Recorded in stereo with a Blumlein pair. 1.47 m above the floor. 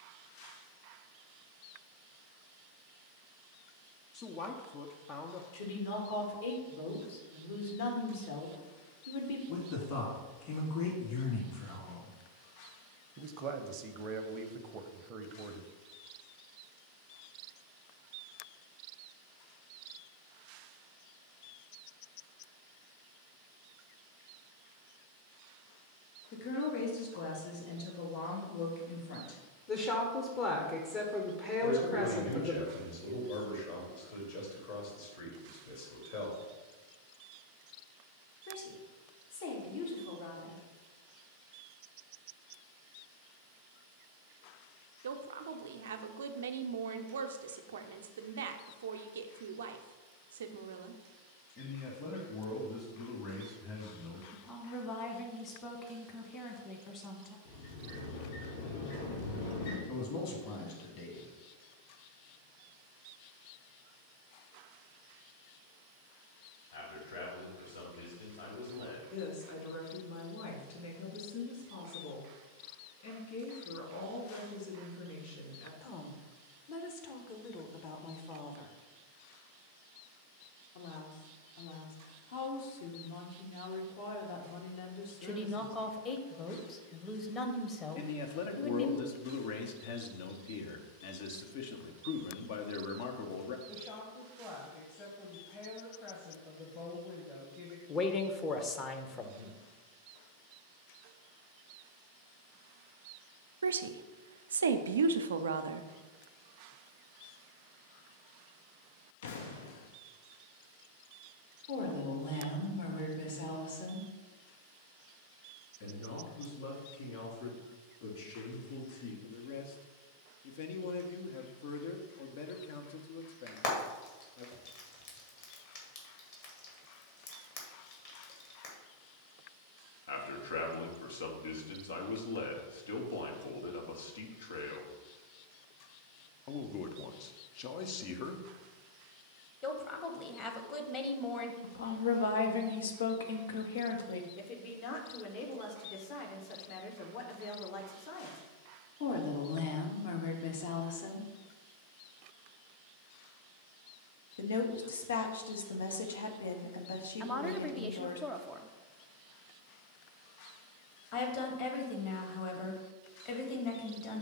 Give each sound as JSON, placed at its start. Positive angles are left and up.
{"t": 4.1, "sound": "a man speaking", "azimuth_deg": 30, "distance_m": 0.7}
{"t": 5.5, "sound": "a woman speaking", "azimuth_deg": 55, "distance_m": 1.9}
{"t": 9.5, "sound": "a man speaking", "azimuth_deg": 40, "distance_m": 2.5}
{"t": 13.2, "sound": "a man speaking", "azimuth_deg": -35, "distance_m": 0.8}
{"t": 26.3, "sound": "a woman speaking", "azimuth_deg": 45, "distance_m": 3.0}
{"t": 29.7, "sound": "a woman speaking", "azimuth_deg": 30, "distance_m": 1.1}
{"t": 31.6, "sound": "a man speaking", "azimuth_deg": 55, "distance_m": 2.5}
{"t": 38.5, "sound": "a woman speaking", "azimuth_deg": 60, "distance_m": 1.9}
{"t": 45.0, "sound": "a woman speaking", "azimuth_deg": -60, "distance_m": 0.7}
{"t": 51.6, "sound": "a man speaking", "azimuth_deg": 35, "distance_m": 1.7}
{"t": 54.3, "sound": "a woman speaking", "azimuth_deg": 25, "distance_m": 1.5}
{"t": 57.5, "sound": "a sliding door", "azimuth_deg": 65, "distance_m": 2.0}
{"t": 59.9, "sound": "a man speaking", "azimuth_deg": 40, "distance_m": 2.0}
{"t": 66.7, "sound": "a man speaking", "azimuth_deg": 55, "distance_m": 3.5}
{"t": 69.1, "sound": "a woman speaking", "azimuth_deg": 50, "distance_m": 3.0}
{"t": 75.8, "sound": "a woman speaking", "azimuth_deg": 40, "distance_m": 1.2}
{"t": 80.8, "sound": "a woman speaking", "azimuth_deg": 50, "distance_m": 1.4}
{"t": 85.2, "sound": "a woman speaking", "azimuth_deg": 20, "distance_m": 1.1}
{"t": 88.0, "sound": "a man speaking", "azimuth_deg": 50, "distance_m": 1.0}
{"t": 93.7, "sound": "a woman speaking", "azimuth_deg": 35, "distance_m": 1.5}
{"t": 97.9, "sound": "a man speaking", "azimuth_deg": 20, "distance_m": 0.9}
{"t": 103.6, "sound": "a woman speaking", "azimuth_deg": -70, "distance_m": 0.5}
{"t": 109.2, "sound": "an explosion", "azimuth_deg": 60, "distance_m": 0.8}
{"t": 111.7, "sound": "a woman speaking", "azimuth_deg": 60, "distance_m": 2.5}
{"t": 115.8, "sound": "a man speaking", "azimuth_deg": 50, "distance_m": 3.0}
{"t": 119.2, "sound": "a man speaking", "azimuth_deg": 55, "distance_m": 0.9}
{"t": 123.5, "sound": "frying", "azimuth_deg": 45, "distance_m": 1.8}
{"t": 130.1, "sound": "a man speaking", "azimuth_deg": 65, "distance_m": 1.2}
{"t": 136.5, "sound": "a man speaking", "azimuth_deg": 40, "distance_m": 0.9}
{"t": 139.6, "sound": "a woman speaking", "azimuth_deg": 25, "distance_m": 1.2}
{"t": 141.6, "sound": "a woman speaking", "azimuth_deg": 65, "distance_m": 0.9}
{"t": 144.4, "sound": "a woman speaking", "azimuth_deg": 40, "distance_m": 1.2}
{"t": 149.0, "sound": "a woman speaking", "azimuth_deg": 55, "distance_m": 1.3}
{"t": 154.4, "sound": "a woman speaking", "azimuth_deg": 70, "distance_m": 1.0}
{"t": 157.2, "sound": "a woman speaking", "azimuth_deg": 5, "distance_m": 0.6}
{"t": 161.1, "sound": "a woman speaking", "azimuth_deg": 40, "distance_m": 1.8}